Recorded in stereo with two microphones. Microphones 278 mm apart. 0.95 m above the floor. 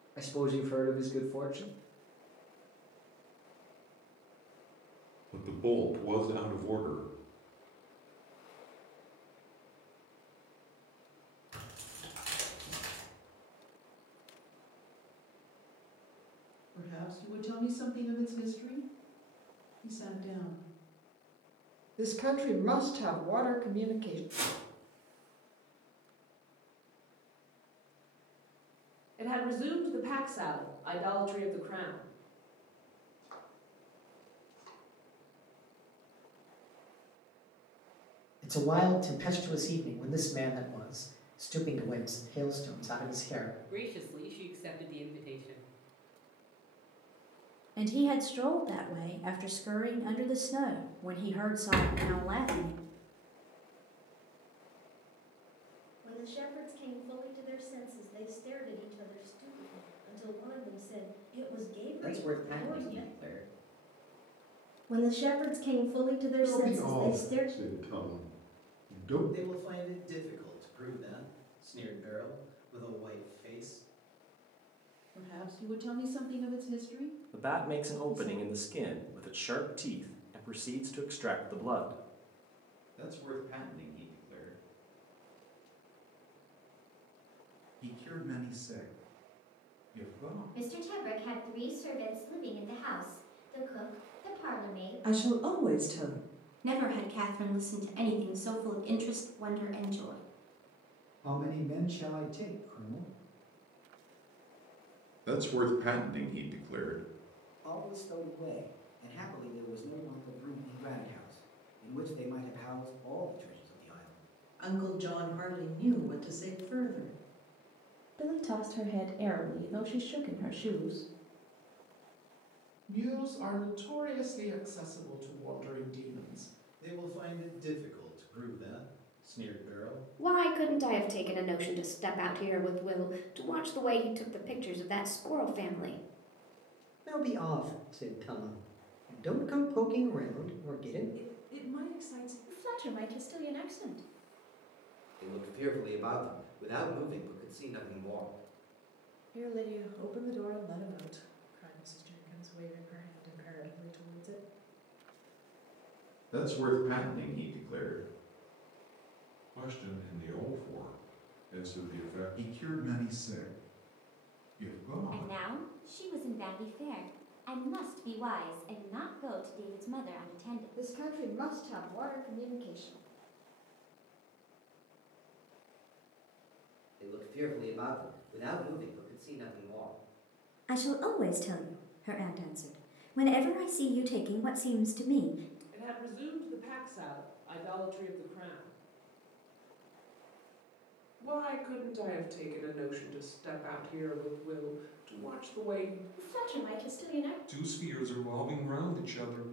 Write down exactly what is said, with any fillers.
I suppose you've heard of his good fortune? But the bolt was out of order. Perhaps you would tell me something of its history? He sat down. This country must have water communication. It had resumed the pack saddle, idolatry of the crown. It's a wild, tempestuous evening when this man that was, stooping to wipe some hailstones out of his hair. Graciously, she accepted the invitation. And he had strolled that way after scurrying under the snow when he heard Simon Owl laughing. When the shepherds came fully to their senses, they stared at each other stupidly until one of them said, "It was Gabriel." That's worth packing yet there. When the shepherds came fully to their Don't senses, they stared. Said Tom. Don't. They will find it difficult to prove that, sneered Beryl, with a white face. Perhaps you would tell me something of its history? The bat makes an opening in the skin with its sharp teeth and proceeds to extract the blood. That's worth patenting, he declared. He cured many sick. If well. Mister Tebrick had three servants living in the house, the cook, the parlor maid. I shall always tell him. Never had Catherine listened to anything so full of interest, wonder, and joy. How many men shall I take, Colonel? That's worth patenting, he declared. All was stowed away, and happily there was no want of room in Granite House, in which they might have housed all the treasures of the island. Uncle John hardly knew what to say further. Billy tossed her head airily, though she shook in her shoes. Mules are notoriously accessible to wandering demons. They will find it difficult to prove that, sneered Beryl. Why couldn't I have taken a notion to step out here with Will to watch the way he took the pictures of that squirrel family? Now be off, said Tom. And don't come poking around or get in. It, it might excite you. Flatter my Castilian accent. They looked fearfully about them, without moving, but could see nothing more. Here, Lydia, open the door and let him out, cried Missus Jenkins, waving her hand imperatively towards it. That's worth patenting, he declared. Question in the old form as to the effect. He cured many sick. If God. And now, she was in Vanity Fair. I must be wise and not go to David's mother unattended. This country must have water communication. They looked fearfully about them, without moving, but could see nothing more. I shall always tell you, her aunt answered, whenever I see you taking what seems to me. It had resumed the pack saddle, idolatry of the crown. Why couldn't I have taken a notion to step out here with Will to watch the way you flatter my Castilian accent? Two spheres are revolving around each other.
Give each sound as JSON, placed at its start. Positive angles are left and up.
{"t": 0.2, "sound": "a man speaking", "side_deg": 10, "distance_m": 0.6}
{"t": 5.3, "sound": "a man speaking", "side_deg": -35, "distance_m": 0.7}
{"t": 11.5, "sound": "tearing paper", "side_deg": -60, "distance_m": 1.4}
{"t": 16.7, "sound": "a woman speaking", "side_deg": 80, "distance_m": 1.6}
{"t": 22.0, "sound": "a woman speaking", "side_deg": -40, "distance_m": 0.7}
{"t": 24.3, "sound": "a whoosh", "side_deg": -50, "distance_m": 1.3}
{"t": 29.2, "sound": "a woman speaking", "side_deg": -30, "distance_m": 1.1}
{"t": 33.2, "sound": "footsteps", "side_deg": 60, "distance_m": 1.9}
{"t": 38.4, "sound": "a man speaking", "side_deg": 15, "distance_m": 1.1}
{"t": 43.7, "sound": "a man speaking", "side_deg": -35, "distance_m": 0.8}
{"t": 47.8, "sound": "a woman speaking", "side_deg": -15, "distance_m": 0.5}
{"t": 51.7, "sound": "a rattle", "side_deg": -35, "distance_m": 0.7}
{"t": 56.0, "sound": "a woman speaking", "side_deg": -70, "distance_m": 1.9}
{"t": 62.0, "sound": "a man speaking", "side_deg": -55, "distance_m": 1.7}
{"t": 64.9, "sound": "a woman speaking", "side_deg": -65, "distance_m": 1.2}
{"t": 66.4, "sound": "a man speaking", "side_deg": -70, "distance_m": 1.5}
{"t": 69.3, "sound": "a man speaking", "side_deg": -70, "distance_m": 2.0}
{"t": 75.2, "sound": "a woman speaking", "side_deg": -20, "distance_m": 1.0}
{"t": 77.3, "sound": "a man speaking", "side_deg": -10, "distance_m": 0.7}
{"t": 83.0, "sound": "a man speaking", "side_deg": -35, "distance_m": 1.1}
{"t": 87.8, "sound": "a man speaking", "side_deg": -60, "distance_m": 1.0}
{"t": 90.5, "sound": "a woman speaking", "side_deg": 60, "distance_m": 2.0}
{"t": 95.0, "sound": "a woman speaking", "side_deg": -20, "distance_m": 0.9}
{"t": 96.6, "sound": "a woman speaking", "side_deg": -65, "distance_m": 1.1}
{"t": 101.2, "sound": "a man speaking", "side_deg": -60, "distance_m": 1.7}
{"t": 105.3, "sound": "a man speaking", "side_deg": -45, "distance_m": 0.7}
{"t": 107.6, "sound": "a man speaking", "side_deg": 60, "distance_m": 1.0}
{"t": 114.6, "sound": "a woman speaking", "side_deg": -80, "distance_m": 2.0}
{"t": 118.2, "sound": "a woman speaking", "side_deg": -15, "distance_m": 0.6}
{"t": 122.9, "sound": "a woman speaking", "side_deg": -45, "distance_m": 1.7}
{"t": 126.8, "sound": "a man speaking", "side_deg": -60, "distance_m": 0.9}
{"t": 130.2, "sound": "a woman speaking", "side_deg": 25, "distance_m": 0.6}
{"t": 137.1, "sound": "a man speaking", "side_deg": 0, "distance_m": 1.0}
{"t": 141.2, "sound": "a woman speaking", "side_deg": 55, "distance_m": 1.3}
{"t": 142.5, "sound": "a woman speaking", "side_deg": -35, "distance_m": 0.8}
{"t": 145.2, "sound": "a man speaking", "side_deg": -60, "distance_m": 1.0}
{"t": 149.3, "sound": "a woman speaking", "side_deg": -40, "distance_m": 0.7}
{"t": 156.3, "sound": "a man speaking", "side_deg": 65, "distance_m": 1.1}
{"t": 159.6, "sound": "a man speaking", "side_deg": -40, "distance_m": 1.6}
{"t": 162.4, "sound": "a man speaking", "side_deg": -55, "distance_m": 1.6}
{"t": 165.1, "sound": "a woman speaking", "side_deg": -10, "distance_m": 0.8}
{"t": 170.8, "sound": "a woman speaking", "side_deg": -50, "distance_m": 1.0}
{"t": 177.0, "sound": "a man speaking", "side_deg": -70, "distance_m": 2.0}
{"t": 180.7, "sound": "a woman speaking", "side_deg": 45, "distance_m": 0.7}
{"t": 185.7, "sound": "a woman speaking", "side_deg": -25, "distance_m": 0.9}
{"t": 191.2, "sound": "a woman speaking", "side_deg": -60, "distance_m": 1.2}
{"t": 196.2, "sound": "a woman speaking", "side_deg": 75, "distance_m": 1.8}
{"t": 197.5, "sound": "a man speaking", "side_deg": 40, "distance_m": 1.1}